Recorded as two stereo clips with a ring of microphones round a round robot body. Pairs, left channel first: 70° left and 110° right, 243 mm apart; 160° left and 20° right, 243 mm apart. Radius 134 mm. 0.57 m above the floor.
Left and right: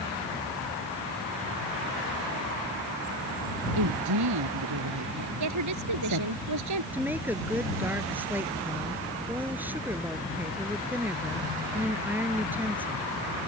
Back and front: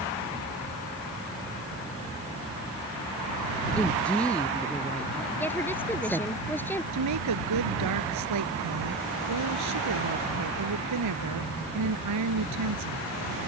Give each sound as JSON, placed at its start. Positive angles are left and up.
{"t": 3.8, "sound": "a woman speaking", "azimuth_deg": -115}
{"t": 5.4, "sound": "a woman speaking", "azimuth_deg": -120}
{"t": 6.9, "sound": "a woman speaking", "azimuth_deg": -30}